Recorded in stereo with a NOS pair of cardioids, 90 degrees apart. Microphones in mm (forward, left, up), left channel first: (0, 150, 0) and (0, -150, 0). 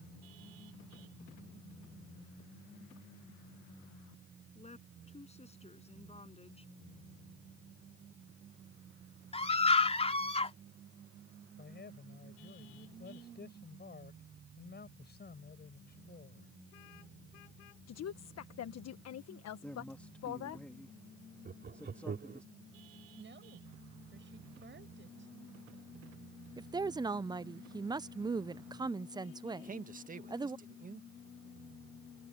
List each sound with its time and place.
4.5 s a woman speaking: 25° left; by 6.7 s 20° left
9.3 s a scream: 20° left
11.6 s a man speaking: 35° left
17.9 s a woman speaking: 65° left
19.6 s a man speaking: 5° left
21.4 s laughter: 35° right
23.2 s a woman speaking: 40° right
26.6 s a woman speaking: 15° right
29.6 s a man speaking: 30° right